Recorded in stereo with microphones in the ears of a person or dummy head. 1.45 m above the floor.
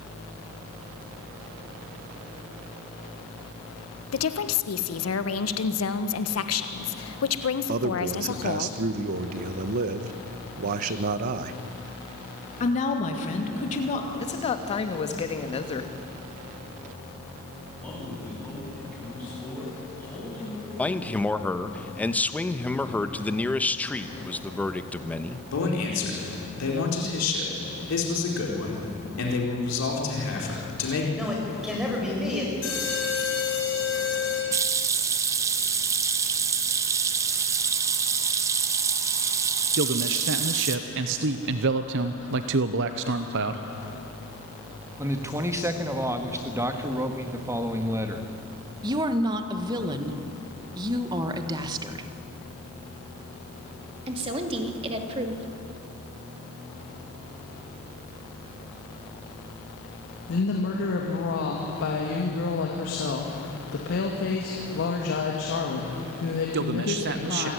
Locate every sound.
4.1 s a woman speaking: 85° left, 1.5 m
7.7 s a man speaking: 55° right (ahead or behind), 1.0 m
12.6 s a woman speaking: 40° left (ahead or behind), 1.8 m
14.2 s a woman speaking: 30° left (ahead or behind), 1.8 m
17.7 s a man speaking: 5° left (ahead or behind), 9.5 m
20.8 s a man speaking: 10° left (ahead or behind), 1.1 m
25.5 s a man speaking: 75° left (ahead or behind), 4.5 m
31.1 s a man speaking: 5° right (ahead or behind), 6 m
32.6 s an alarm: 70° left (ahead or behind), 10 m
34.5 s a running tap: 20° right (ahead or behind), 1.1 m
39.8 s a man speaking: 65° right (ahead or behind), 0.8 m
45.0 s a man speaking: 20° right (ahead or behind), 1.7 m
48.8 s a woman speaking: 20° right (ahead or behind), 1.6 m
54.1 s a woman speaking: 30° right (ahead or behind), 2.5 m
60.3 s a woman speaking: 65° left (ahead or behind), 2 m
66.5 s a man speaking: 60° right (ahead or behind), 1.2 m